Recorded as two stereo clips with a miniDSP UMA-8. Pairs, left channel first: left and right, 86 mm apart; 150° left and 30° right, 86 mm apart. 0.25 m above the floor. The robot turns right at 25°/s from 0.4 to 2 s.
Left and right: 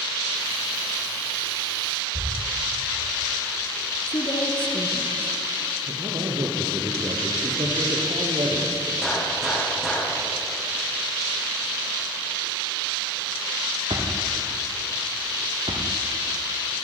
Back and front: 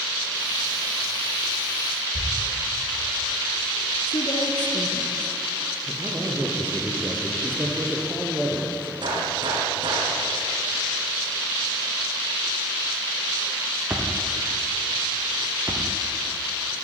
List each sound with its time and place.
2.1 s a thud: 95° left, 6 m
4.1 s a woman speaking: 120° left, 3.5 m
5.9 s a man speaking: 100° right, 5.5 m
9.0 s a gunshot: straight ahead, 9 m
13.9 s a drawer: 105° right, 4.5 m